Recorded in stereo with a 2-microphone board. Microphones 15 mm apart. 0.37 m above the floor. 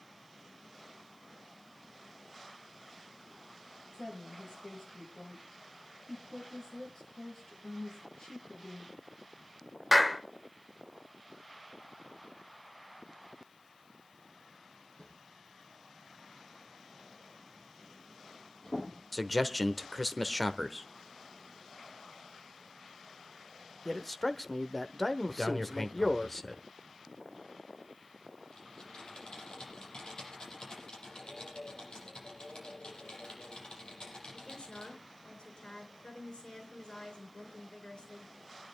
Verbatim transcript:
Suddenly his face grew bright. He put his lips close to Irma's cheek again. Suggestion to Christmas shoppers. Yet it strikes me that diving Down suits like yours... Said.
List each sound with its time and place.
3.9 s a woman speaking: 45° left (ahead or behind), 6.5 m
9.9 s a clap: 5° right (ahead or behind), 1.0 m
15.0 s a whoosh: 65° left (ahead or behind), 7.5 m
19.1 s a man speaking: 10° left (ahead or behind), 0.9 m
23.9 s a man speaking: 20° left (ahead or behind), 0.8 m
25.3 s a man speaking: 25° left (ahead or behind), 0.9 m
28.5 s typing on a keyboard: 50° left (ahead or behind), 7.5 m
34.3 s a woman speaking: 75° left (ahead or behind), 4.5 m